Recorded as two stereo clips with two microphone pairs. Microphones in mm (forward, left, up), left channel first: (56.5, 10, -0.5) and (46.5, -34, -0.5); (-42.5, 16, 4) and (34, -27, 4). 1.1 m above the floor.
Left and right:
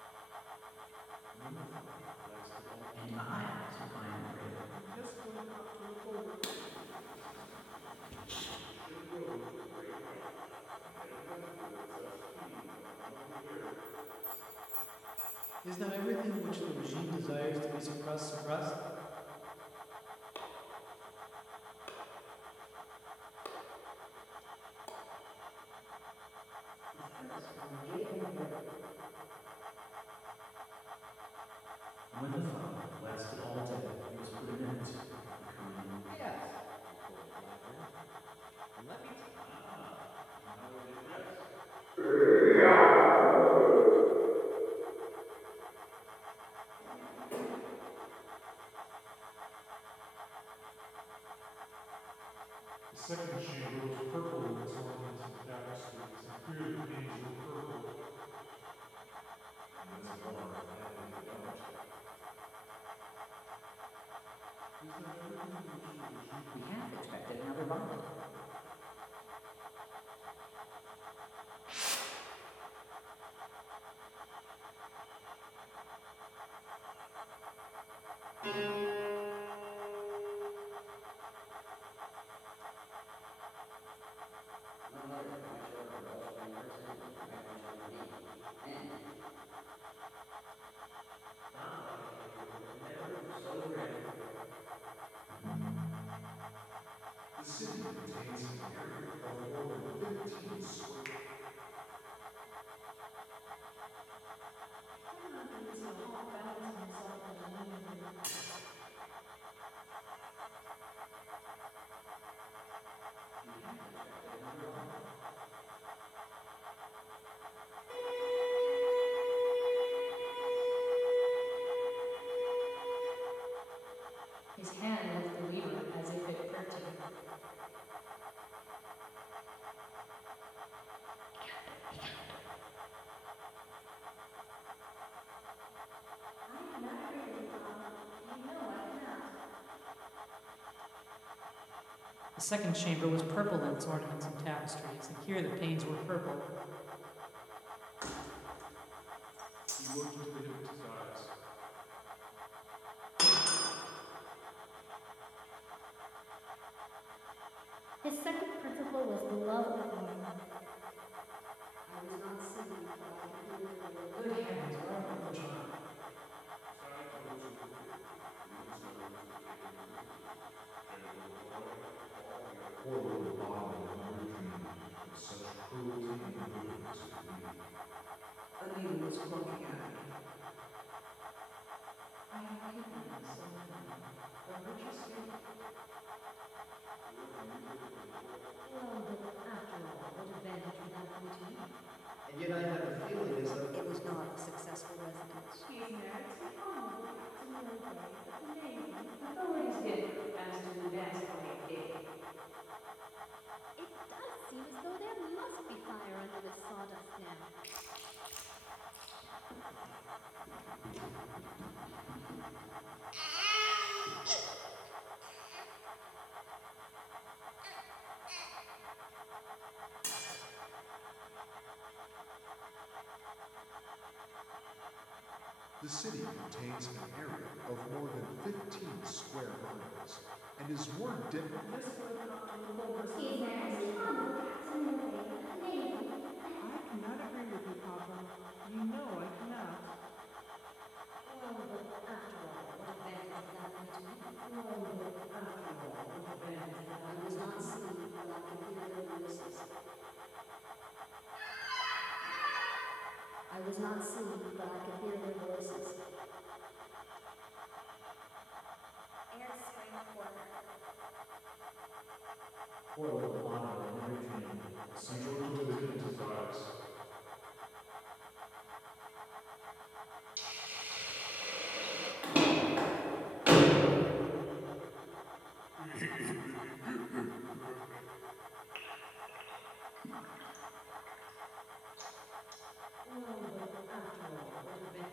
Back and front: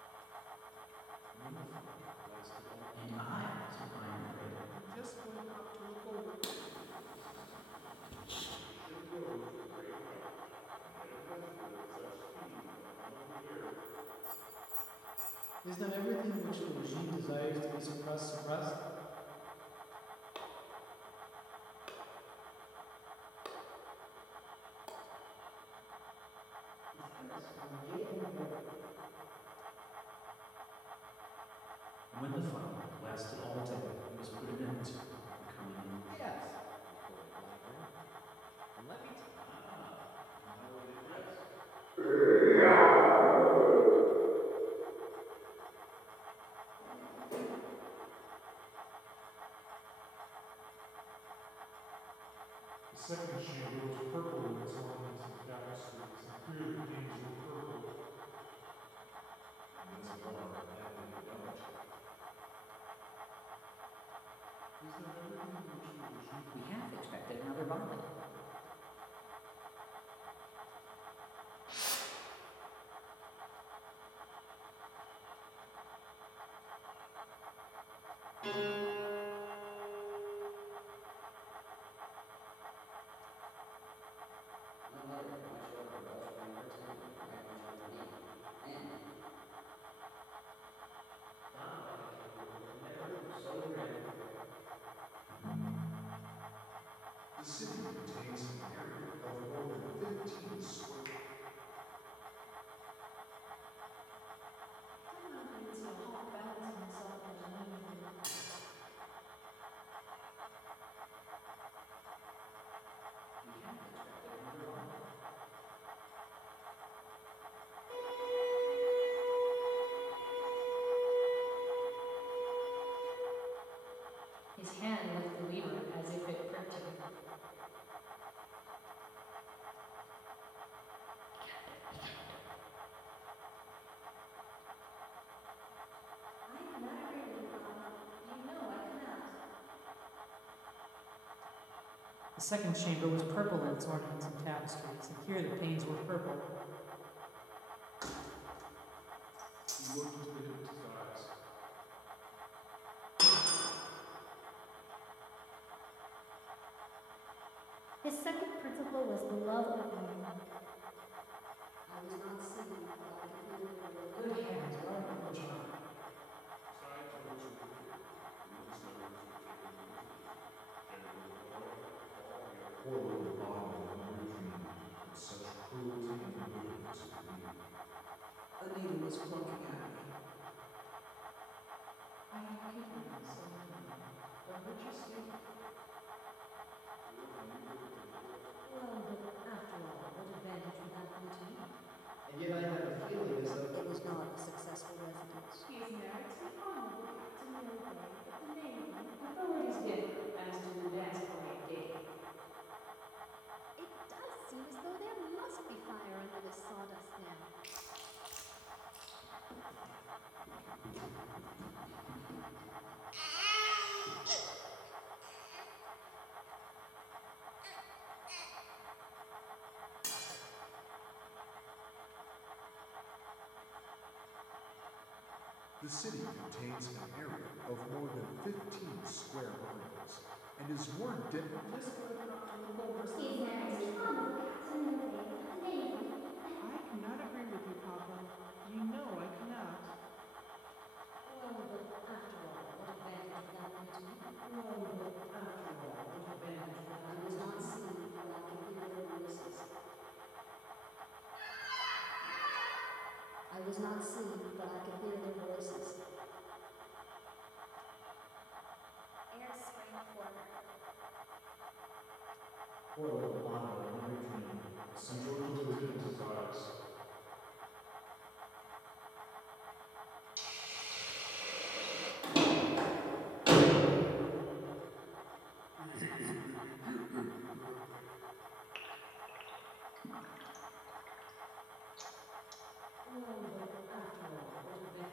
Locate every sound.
1.3 s a man speaking: 55° right, 1.2 m
2.9 s a man speaking: 150° left, 2.5 m
4.7 s a woman speaking: 125° right, 1.1 m
6.4 s writing: 140° left, 0.8 m
8.7 s a man speaking: 100° right, 3 m
13.8 s a bell: 70° right, 1.9 m
15.6 s a man speaking: straight behind, 1.1 m
20.4 s chopping: 45° left, 1.0 m
26.9 s a man speaking: 30° right, 2.5 m
32.1 s a man speaking: 125° right, 2 m
36.0 s a man speaking: 105° left, 0.7 m
39.3 s a man speaking: 130° left, 2.5 m
42.0 s a scream: 65° right, 3 m
46.8 s a drawer: 115° left, 1.8 m
52.9 s a man speaking: 40° right, 1.2 m
59.7 s a man speaking: 85° right, 2.5 m
64.8 s a man speaking: 135° right, 0.9 m
66.5 s a man speaking: 85° left, 0.8 m
71.7 s a whoosh: 175° right, 0.7 m
78.4 s a piano: 130° right, 2.5 m
84.9 s a man speaking: 55° right, 2.5 m
91.5 s a man speaking: 80° right, 2.5 m
95.3 s a ringtone: 145° left, 1.4 m
97.4 s a man speaking: 110° right, 3 m
101.0 s a finger snap: 5° right, 0.8 m
105.1 s a woman speaking: 150° right, 2.5 m
108.2 s dishes clattering: 55° right, 1.3 m
113.4 s a man speaking: 125° right, 2.5 m
117.9 s a violin: 25° right, 2.5 m
124.6 s a woman speaking: 80° left, 1.2 m
131.3 s whispering: 5° left, 1.2 m
136.5 s a woman speaking: 100° right, 3 m
142.4 s a man speaking: 10° right, 0.7 m
148.0 s keys jangling: 80° right, 0.7 m
149.8 s a man speaking: 5° left, 1.0 m
153.2 s breaking glass: 15° right, 1.7 m
158.0 s a woman speaking: 145° right, 0.8 m
161.9 s a woman speaking: 60° right, 1.4 m
164.2 s a woman speaking: straight behind, 3 m
166.7 s a man speaking: 135° right, 2 m
172.8 s a man speaking: 25° left, 1.4 m
178.6 s a woman speaking: 55° right, 1.6 m
182.3 s a woman speaking: straight behind, 1.5 m
187.1 s a man speaking: 50° right, 2.5 m
188.6 s a woman speaking: 120° left, 0.7 m
192.3 s a man speaking: 10° right, 2 m
193.7 s a woman speaking: 150° left, 0.6 m
195.7 s a woman speaking: 85° right, 0.8 m
199.2 s a woman speaking: 30° right, 2 m
203.8 s a woman speaking: 30° left, 0.6 m
207.6 s chewing: 40° left, 1.4 m
209.2 s footsteps: 70° left, 1.2 m; by 214.1 s 70° right, 2.5 m
213.1 s a baby crying: 80° right, 0.6 m
220.0 s dishes clattering: 95° left, 1.0 m
225.8 s a man speaking: 165° right, 0.7 m
231.5 s a woman speaking: 125° left, 1.7 m
233.2 s a woman speaking: 25° right, 1.8 m
236.6 s a woman speaking: 40° left, 0.5 m
241.2 s a woman speaking: 175° left, 1.3 m
244.4 s a woman speaking: 95° right, 1.7 m
247.1 s a woman speaking: 10° right, 1.9 m
251.3 s a squeak: 150° left, 2 m
253.5 s a woman speaking: 60° right, 0.9 m
259.3 s a woman speaking: 25° left, 1.1 m
262.9 s a man speaking: 155° left, 2.5 m
265.1 s a man speaking: 15° right, 0.9 m
270.4 s a hiss: 90° right, 0.6 m
272.2 s a door slam: 50° right, 1.5 m
275.8 s laughter: straight ahead, 0.6 m
278.8 s a gasp: 130° right, 1.0 m
283.0 s a woman speaking: straight ahead, 1.7 m